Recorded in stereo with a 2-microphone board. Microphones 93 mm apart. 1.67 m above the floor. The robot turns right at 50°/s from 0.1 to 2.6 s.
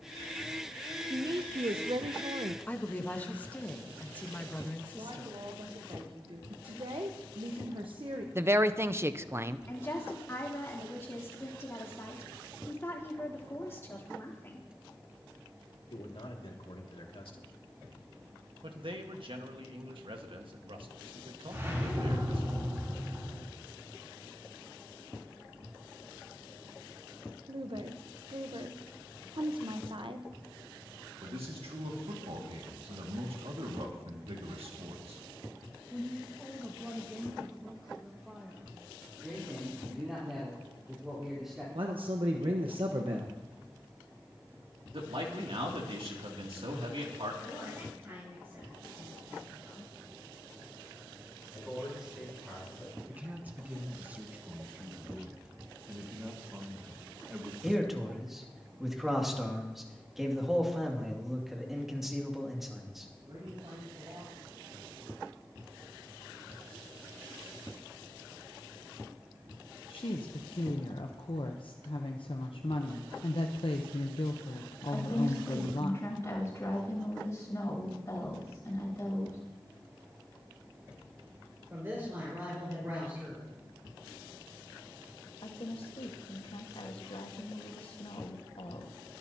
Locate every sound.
1.1 s a woman speaking: 145° right, 0.5 m; by 2.6 s 70° right, 0.5 m
2.7 s a woman speaking: 20° left (ahead or behind), 1.2 m
5.0 s a woman speaking: 70° right (ahead or behind), 2.5 m
6.5 s a woman speaking: 65° right (ahead or behind), 1.1 m
8.3 s a woman speaking: 25° right (ahead or behind), 0.5 m
9.7 s a woman speaking: 25° left (ahead or behind), 3 m
15.9 s a man speaking: 70° left (ahead or behind), 2.5 m
18.6 s a man speaking: 65° right (ahead or behind), 1.5 m
21.5 s a whoosh: 30° right (ahead or behind), 3.5 m
27.5 s a woman speaking: 60° right (ahead or behind), 1.0 m
31.2 s a man speaking: 85° right, 2 m
35.9 s a woman speaking: 10° right (ahead or behind), 1.5 m
39.2 s a man speaking: 5° right (ahead or behind), 4 m
41.8 s a man speaking: 70° right (ahead or behind), 1.2 m
44.9 s a man speaking: 75° right (ahead or behind), 2.5 m
47.4 s a woman speaking: 25° right (ahead or behind), 8.5 m
51.5 s a man speaking: 5° right (ahead or behind), 8.5 m
53.1 s a man speaking: 20° right (ahead or behind), 1.3 m
57.6 s a man speaking: centre (ahead or behind), 2.5 m
63.3 s a man speaking: 45° right (ahead or behind), 5.5 m
69.9 s a woman speaking: 65° left (ahead or behind), 0.8 m
74.9 s a woman speaking: 25° left (ahead or behind), 7.5 m
81.7 s a man speaking: 25° right (ahead or behind), 5 m
85.4 s a woman speaking: 75° left (ahead or behind), 1.6 m